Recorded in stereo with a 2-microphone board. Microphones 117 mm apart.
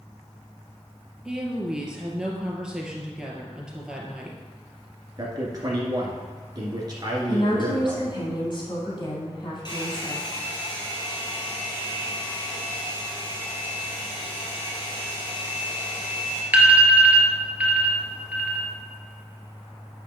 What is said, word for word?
He and Louise had no conversation together until that night. Record twenty-one, in which I leave. Now to his companion spoke again, half to himself.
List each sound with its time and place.
1.2 s a woman speaking: 5° right (ahead or behind), 2 m
5.2 s a man speaking: 35° right (ahead or behind), 1.8 m
7.3 s a woman speaking: 40° left (ahead or behind), 4 m
9.7 s a hair dryer: 40° left (ahead or behind), 4 m
16.5 s an alarm: 15° right (ahead or behind), 2.0 m